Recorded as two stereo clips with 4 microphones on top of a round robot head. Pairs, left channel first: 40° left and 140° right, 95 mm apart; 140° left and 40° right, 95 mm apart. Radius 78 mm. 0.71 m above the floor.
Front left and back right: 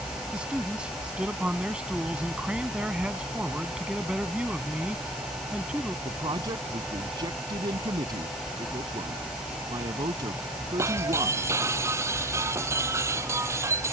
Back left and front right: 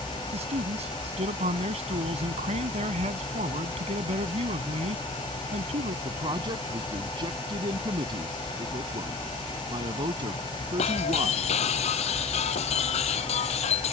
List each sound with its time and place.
0.3 s a man speaking: 60° right
6.0 s a man speaking: 85° right
10.8 s breaking glass: 155° left